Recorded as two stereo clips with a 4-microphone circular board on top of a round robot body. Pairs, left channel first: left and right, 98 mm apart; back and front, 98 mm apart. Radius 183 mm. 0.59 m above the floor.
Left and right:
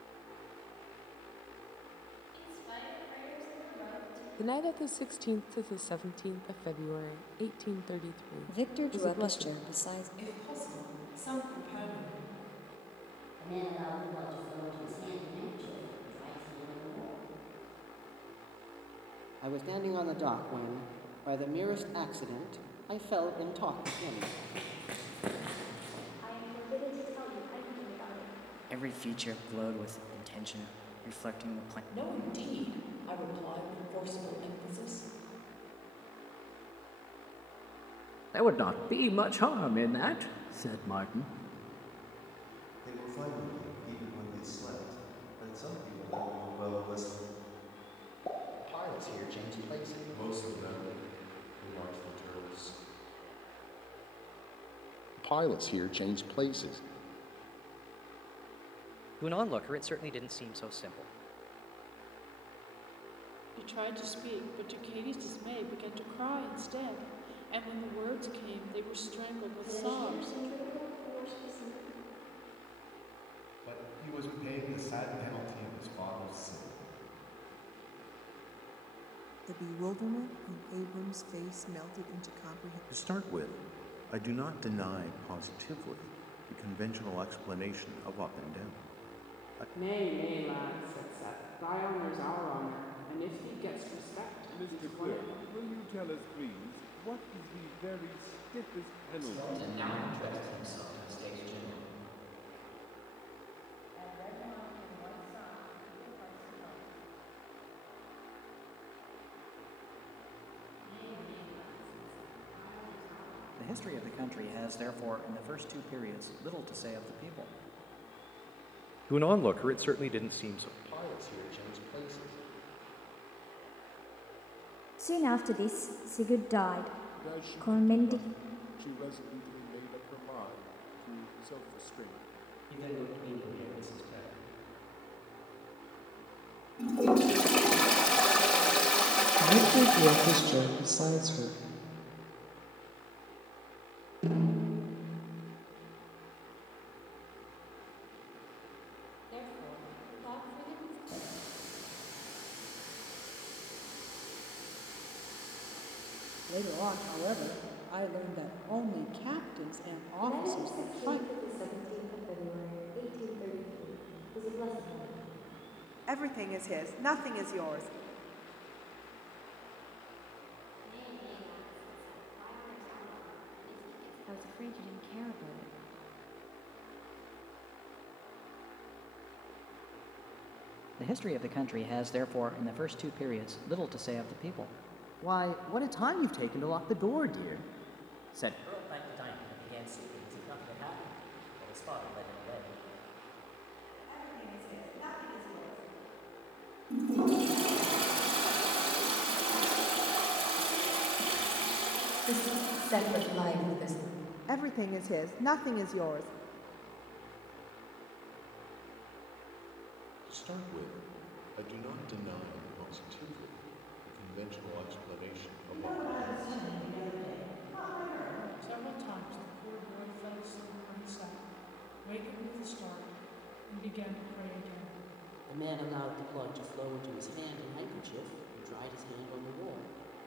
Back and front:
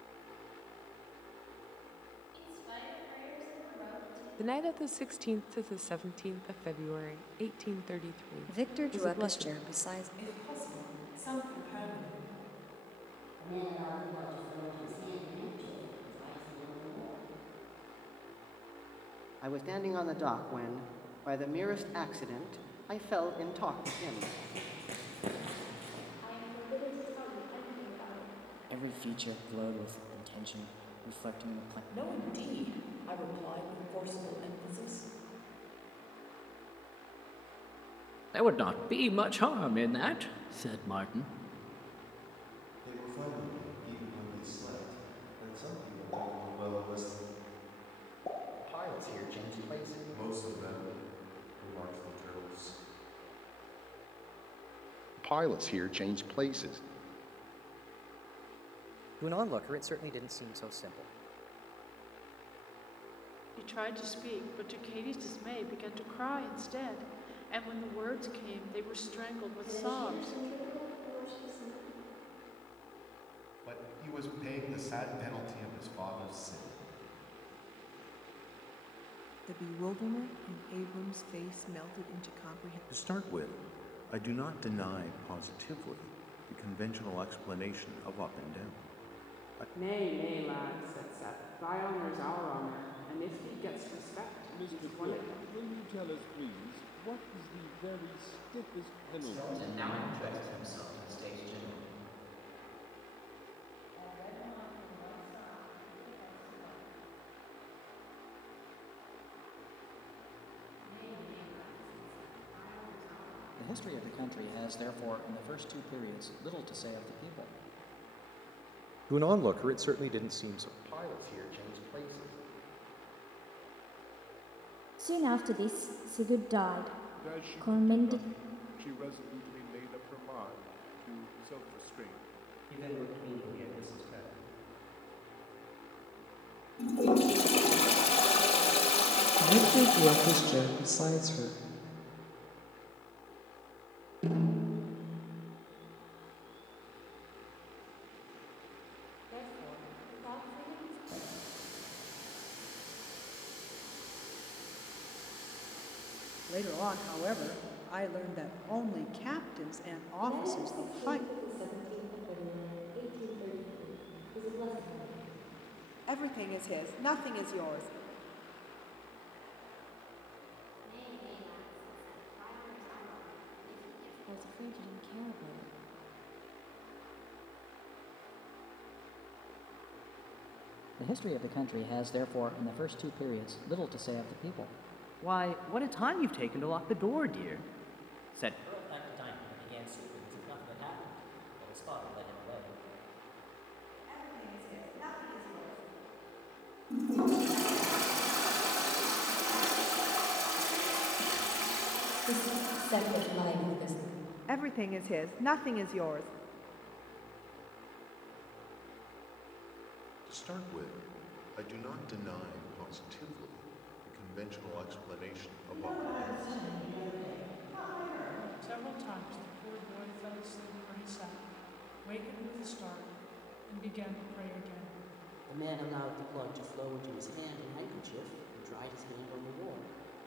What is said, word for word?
The night of the sixteenth to the seventeenth of February, eighteen thirty-three. Victor Drucker's besides if possible, something permanent. The man allowed the blood to flow to his hand and handkerchief and tried to get on the wall. I was standing on the dock when, by the merest accident, I fell in talk with him. I am forbidden to tell you anything about it. Every feature glowed with intention, reflecting the plan. No, indeed, I replied with forcible emphasis. There would not be much harm in that, said Martin. They were finding it even when they slept, and some people don't know well listening. Pilots here change places. Most of them, remarked the turtles. Pilots here change places. To an onlooker, it certainly didn't seem so simple. He tried to speak, but to Katie's dismay, began to cry instead. And when the words came, they were strangled with sobs. But he was paying the sad penalty of his father's sin. The bewilderment in Abram's face melted into comprehension. To start with, I do not deny positively the conventional explanation of up and down. I nay, nay, lad, said Seth. Thy honor is our honor, and if thee gets respect, Mister Quinn, will you tell us, please, what is the very stiffest penalty? Staunton now addressed himself to the States General. The history of the country has, therefore, in the first two periods, little to say of the people. To an onlooker, it certainly didn't seem so. Pilots here change places. Soon after this, Sigurd died. Commended. She resolutely made up her mind to self-restraint. He then became against his head. Victor Drucker's chair besides her. Later on, however, I learned that only captains and officers would fight. Everything is his, nothing is yours. I was afraid you didn't care about it. The history of the country has, therefore, in the first two periods, little to say of the people. Why, what a time you've taken to lock the door, dear, said Earl back to dining and began sweeping as if nothing had happened, while his father led him away. Everything is good. Nothing is yours. This is separate life business. Everything is his. Nothing is yours. To start with, I do not deny positively conventional explanation of what several times the poor boy fell asleep on his side, wakened with a start, and began to pray again. The man allowed the blood to flow into his hand and handkerchief and dried his hand on the wall.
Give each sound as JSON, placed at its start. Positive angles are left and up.
{"t": 2.3, "sound": "a woman speaking", "azimuth_deg": 45, "distance_m": 7.5}
{"t": 4.4, "sound": "a woman speaking", "azimuth_deg": 80, "distance_m": 0.6}
{"t": 8.5, "sound": "a woman speaking", "azimuth_deg": 85, "distance_m": 1.1}
{"t": 10.2, "sound": "a woman speaking", "azimuth_deg": 110, "distance_m": 6.5}
{"t": 13.4, "sound": "a woman speaking", "azimuth_deg": 0, "distance_m": 6.0}
{"t": 19.4, "sound": "a man speaking", "azimuth_deg": -80, "distance_m": 1.6}
{"t": 23.9, "sound": "running footsteps", "azimuth_deg": -10, "distance_m": 3.0}
{"t": 26.2, "sound": "a woman speaking", "azimuth_deg": 145, "distance_m": 3.0}
{"t": 28.7, "sound": "a man speaking", "azimuth_deg": -5, "distance_m": 1.2}
{"t": 31.9, "sound": "a woman speaking", "azimuth_deg": 110, "distance_m": 4.5}
{"t": 38.3, "sound": "a man speaking", "azimuth_deg": 90, "distance_m": 1.1}
{"t": 42.9, "sound": "a man speaking", "azimuth_deg": 35, "distance_m": 4.5}
{"t": 46.1, "sound": "a pop", "azimuth_deg": 125, "distance_m": 6.5}
{"t": 48.6, "sound": "a man speaking", "azimuth_deg": 110, "distance_m": 5.0}
{"t": 50.1, "sound": "a man speaking", "azimuth_deg": 65, "distance_m": 5.0}
{"t": 55.2, "sound": "a man speaking", "azimuth_deg": 80, "distance_m": 0.9}
{"t": 59.2, "sound": "a man speaking", "azimuth_deg": 15, "distance_m": 0.6}
{"t": 63.6, "sound": "a woman speaking", "azimuth_deg": -100, "distance_m": 1.6}
{"t": 69.6, "sound": "a woman speaking", "azimuth_deg": 65, "distance_m": 9.0}
{"t": 73.7, "sound": "a man speaking", "azimuth_deg": 90, "distance_m": 4.0}
{"t": 79.5, "sound": "a woman speaking", "azimuth_deg": -110, "distance_m": 1.2}
{"t": 82.9, "sound": "a man speaking", "azimuth_deg": -130, "distance_m": 1.4}
{"t": 89.8, "sound": "a woman speaking", "azimuth_deg": 120, "distance_m": 2.0}
{"t": 94.3, "sound": "a man speaking", "azimuth_deg": 155, "distance_m": 1.0}
{"t": 99.2, "sound": "a man speaking", "azimuth_deg": -50, "distance_m": 9.0}
{"t": 103.9, "sound": "a woman speaking", "azimuth_deg": 155, "distance_m": 4.5}
{"t": 110.8, "sound": "a woman speaking", "azimuth_deg": -55, "distance_m": 9.0}
{"t": 113.6, "sound": "a man speaking", "azimuth_deg": -150, "distance_m": 1.7}
{"t": 119.1, "sound": "a man speaking", "azimuth_deg": 25, "distance_m": 0.6}
{"t": 120.8, "sound": "a man speaking", "azimuth_deg": 75, "distance_m": 2.5}
{"t": 125.0, "sound": "a woman speaking", "azimuth_deg": 35, "distance_m": 0.9}
{"t": 127.2, "sound": "a man speaking", "azimuth_deg": 75, "distance_m": 1.4}
{"t": 132.7, "sound": "a man speaking", "azimuth_deg": 75, "distance_m": 4.5}
{"t": 136.8, "sound": "a toilet flushing", "azimuth_deg": 170, "distance_m": 2.5}
{"t": 139.4, "sound": "a woman speaking", "azimuth_deg": -125, "distance_m": 1.6}
{"t": 144.2, "sound": "a snare drum", "azimuth_deg": -35, "distance_m": 8.5}
{"t": 149.3, "sound": "a woman speaking", "azimuth_deg": 115, "distance_m": 3.5}
{"t": 151.1, "sound": "a running tap", "azimuth_deg": 55, "distance_m": 9.5}
{"t": 156.5, "sound": "a woman speaking", "azimuth_deg": -95, "distance_m": 1.5}
{"t": 160.2, "sound": "a woman speaking", "azimuth_deg": 25, "distance_m": 3.0}
{"t": 166.1, "sound": "a woman speaking", "azimuth_deg": -155, "distance_m": 1.5}
{"t": 170.8, "sound": "a woman speaking", "azimuth_deg": -45, "distance_m": 8.5}
{"t": 174.3, "sound": "a woman speaking", "azimuth_deg": -15, "distance_m": 1.4}
{"t": 181.0, "sound": "a man speaking", "azimuth_deg": -175, "distance_m": 0.8}
{"t": 185.2, "sound": "a man speaking", "azimuth_deg": 110, "distance_m": 0.9}
{"t": 188.6, "sound": "a man speaking", "azimuth_deg": -30, "distance_m": 4.0}
{"t": 194.1, "sound": "a woman speaking", "azimuth_deg": 65, "distance_m": 7.0}
{"t": 196.9, "sound": "a toilet flushing", "azimuth_deg": -60, "distance_m": 4.0}
{"t": 202.3, "sound": "a woman speaking", "azimuth_deg": 150, "distance_m": 4.0}
{"t": 204.5, "sound": "a woman speaking", "azimuth_deg": 110, "distance_m": 0.8}
{"t": 210.3, "sound": "a man speaking", "azimuth_deg": -90, "distance_m": 2.0}
{"t": 215.7, "sound": "a woman speaking", "azimuth_deg": 50, "distance_m": 6.0}
{"t": 218.6, "sound": "a woman speaking", "azimuth_deg": 95, "distance_m": 4.0}
{"t": 225.5, "sound": "a woman speaking", "azimuth_deg": -50, "distance_m": 2.5}